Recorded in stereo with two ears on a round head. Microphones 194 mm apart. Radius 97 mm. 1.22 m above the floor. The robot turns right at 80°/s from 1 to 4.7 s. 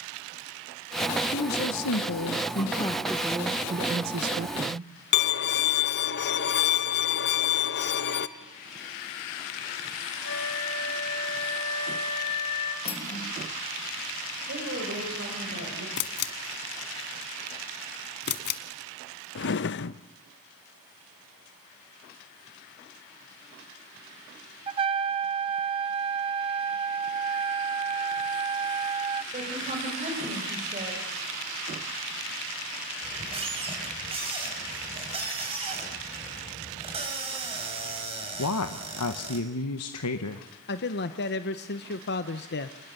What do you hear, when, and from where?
1.3 s a woman speaking: 35° left, 1.3 m; by 4.9 s 55° right, 1.3 m
5.1 s a violin: 50° left (ahead or behind), 0.8 m
10.2 s a flute: 70° left (ahead or behind), 3 m
12.8 s cutlery clinking: 30° left (ahead or behind), 3.5 m
14.5 s a woman speaking: 55° right (ahead or behind), 5.5 m
16.0 s a camera shutter: 50° left (ahead or behind), 1.7 m
19.4 s a drawer: 50° left (ahead or behind), 0.6 m
24.7 s a trumpet: 25° right (ahead or behind), 0.8 m
29.3 s a woman speaking: 30° right (ahead or behind), 6.5 m
33.0 s a squeak: 25° right (ahead or behind), 5.5 m
38.4 s a woman speaking: 75° left (ahead or behind), 1.2 m
40.7 s a man speaking: 50° left (ahead or behind), 0.9 m